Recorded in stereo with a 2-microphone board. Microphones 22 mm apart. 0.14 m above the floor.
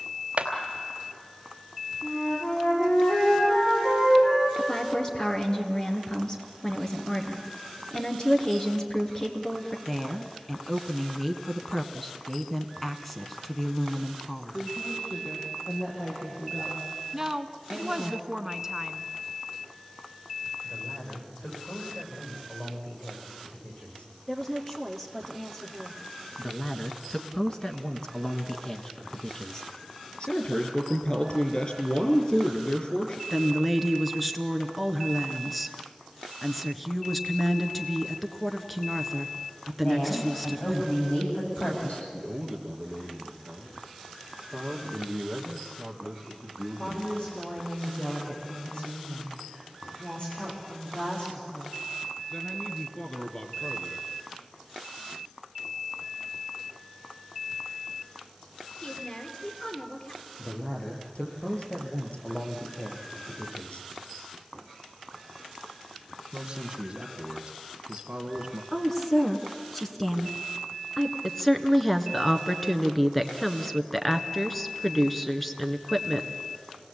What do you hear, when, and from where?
0.4 s a clap: 60° right (ahead or behind), 2.5 m
2.0 s a flute: 80° left, 9 m
4.6 s a woman speaking: 30° left (ahead or behind), 2.5 m
9.9 s a woman speaking: 10° left (ahead or behind), 1.1 m
14.5 s a woman speaking: 70° left (ahead or behind), 6.5 m
17.1 s a woman speaking: 20° right (ahead or behind), 1.1 m
20.6 s a man speaking: 70° left (ahead or behind), 7.5 m
24.3 s a woman speaking: 15° left (ahead or behind), 3 m
26.4 s a man speaking: 30° left (ahead or behind), 1.2 m
30.2 s a man speaking: 45° left (ahead or behind), 3.5 m
33.3 s a woman speaking: centre (ahead or behind), 1.5 m
39.8 s a woman speaking: 70° left (ahead or behind), 9.5 m
42.1 s a man speaking: 10° right (ahead or behind), 3 m
46.8 s a woman speaking: 45° left (ahead or behind), 9 m
52.3 s a man speaking: 35° left (ahead or behind), 2 m
58.8 s a woman speaking: 45° left (ahead or behind), 2.5 m
60.4 s a man speaking: 60° left (ahead or behind), 6 m
66.3 s a man speaking: 35° right (ahead or behind), 3 m
68.7 s a woman speaking: 15° left (ahead or behind), 2.0 m
71.2 s a woman speaking: 5° left (ahead or behind), 1.4 m